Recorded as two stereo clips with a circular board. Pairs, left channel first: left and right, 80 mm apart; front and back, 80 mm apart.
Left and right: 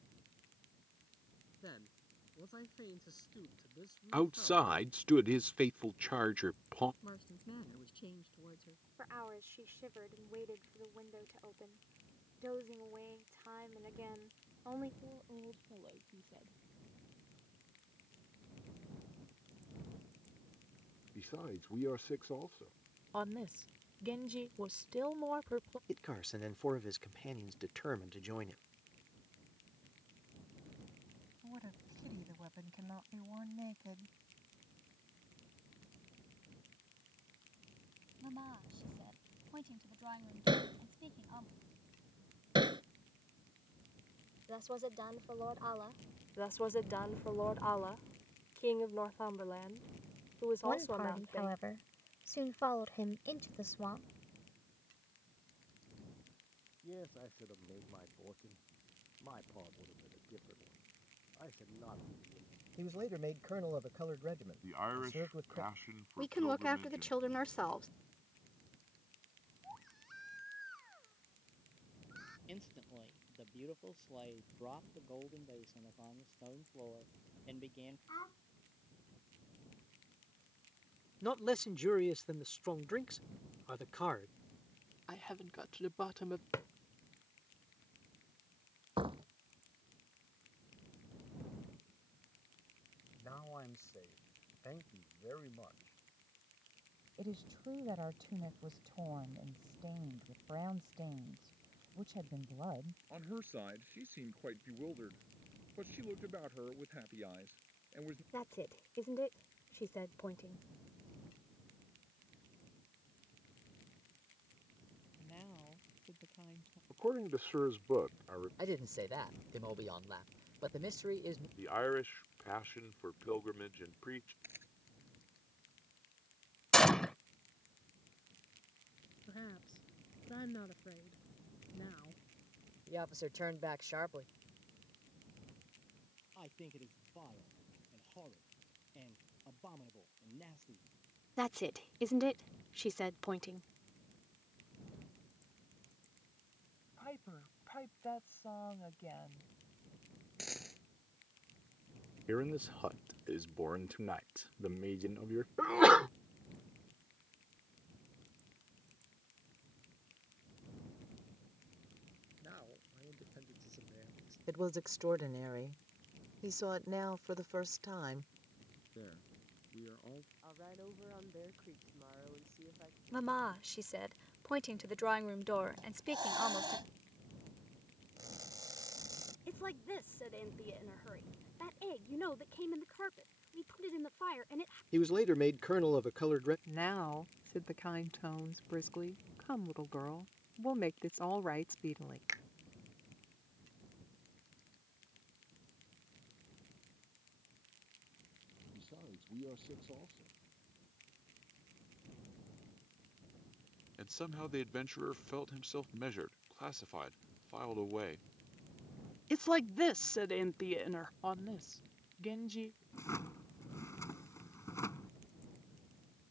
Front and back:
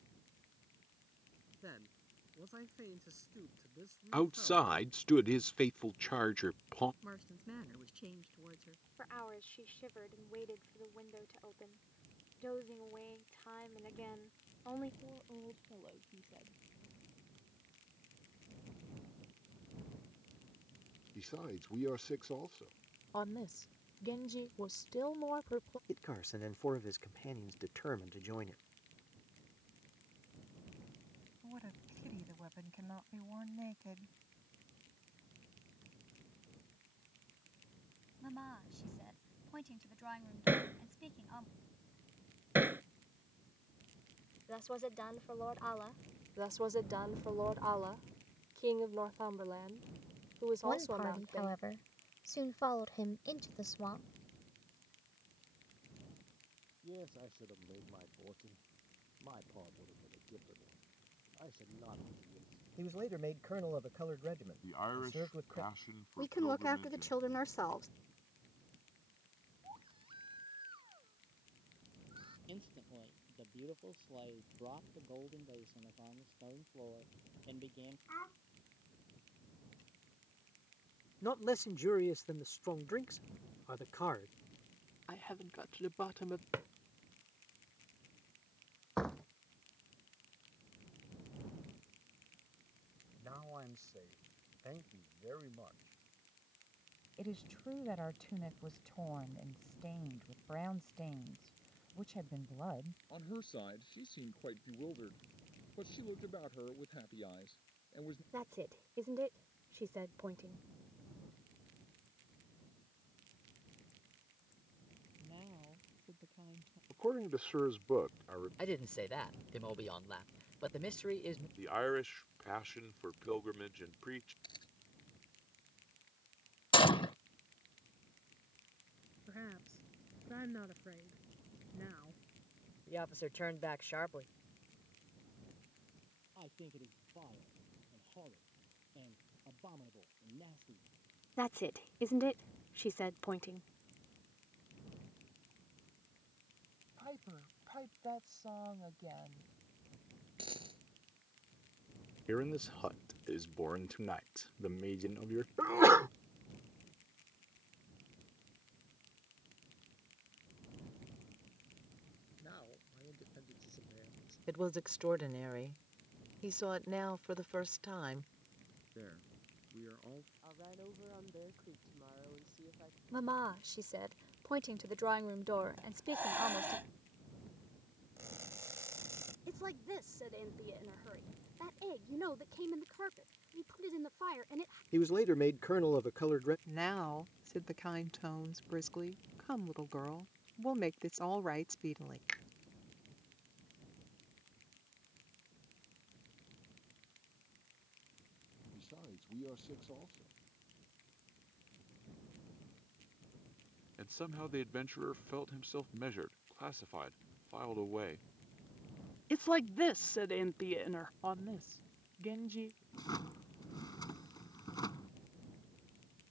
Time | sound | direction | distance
1.6 | a man speaking | 130° left | ?
4.1 | a man speaking | 50° right | ?
7.0 | a woman speaking | 100° left | ?
9.0 | a woman speaking | 55° right | ?
15.0 | a woman speaking | 105° right | ?
21.1 | a man speaking | 75° left | ?
23.1 | a woman speaking | 20° right | ?
25.9 | a man speaking | 10° left | ?
31.4 | a woman speaking | 130° right | ?
38.2 | a woman speaking | 95° right | ?
40.5 | hammering | 115° right | ?
44.5 | a woman speaking | 75° right | ?
46.4 | a woman speaking | 150° left | ?
50.6 | a woman speaking | 35° left | ?
56.8 | a man speaking | 160° left | ?
62.8 | a man speaking | 135° right | ?
64.6 | a man speaking | 30° right | ?
66.2 | a woman speaking | 20° left | ?
69.6 | a baby crying | straight behind | ?
72.5 | a man speaking | 175° left | ?
78.1 | a child speaking | 55° left | ?
81.2 | a man speaking | 15° left | ?
85.1 | a woman speaking | 25° left | ?
86.5 | a drawer | 130° left | ?
89.0 | a door slam | 85° right | ?
93.2 | a man speaking | 140° left | ?
97.2 | a woman speaking | 85° right | ?
103.1 | a man speaking | 25° right | ?
108.3 | a woman speaking | 135° left | ?
115.2 | a woman speaking | 165° left | ?
116.9 | a man speaking | 125° right | ?
118.6 | a man speaking | 75° right | ?
121.6 | a man speaking | 95° left | ?
124.4 | a camera shutter | 25° right | ?
126.7 | a gunshot | 10° left | ?
129.3 | a woman speaking | 120° left | ?
132.9 | a woman speaking | 60° right | ?
136.3 | a man speaking | 175° left | ?
141.4 | a woman speaking | 5° left | ?
147.0 | a woman speaking | 150° left | ?
150.4 | a dropped coin | straight behind | ?
152.3 | a man speaking | 55° right | ?
155.6 | a sneeze | 155° right | ?
162.4 | a man speaking | 40° right | ?
164.5 | a woman speaking | 110° right | ?
168.9 | a man speaking | 115° left | ?
170.4 | a woman speaking | 150° right | ?
173.1 | a woman speaking | 175° right | ?
175.8 | a hiss | 115° right | ?
178.2 | crushing | 125° right | ?
179.5 | a woman speaking | 150° left | ?
184.9 | a man speaking | 20° left | ?
186.7 | a woman speaking | 75° left | ?
192.3 | a finger snap | 75° right | ?
198.7 | a man speaking | 95° right | ?
204.0 | a man speaking | 160° right | ?
209.3 | a woman speaking | 30° left | ?
211.2 | a woman speaking | 175° right | ?
212.9 | a drawer | 35° left | ?